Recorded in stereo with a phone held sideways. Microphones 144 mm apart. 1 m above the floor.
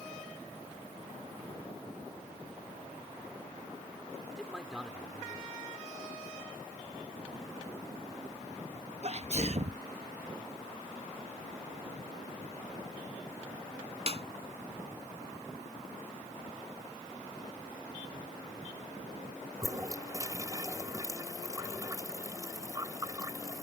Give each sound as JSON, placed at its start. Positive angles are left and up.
{"t": 4.4, "sound": "a man speaking", "side_deg": 0}
{"t": 9.0, "sound": "a sneeze", "side_deg": -50}
{"t": 14.1, "sound": "a clap", "side_deg": -45}
{"t": 19.5, "sound": "a toilet flushing", "side_deg": -25}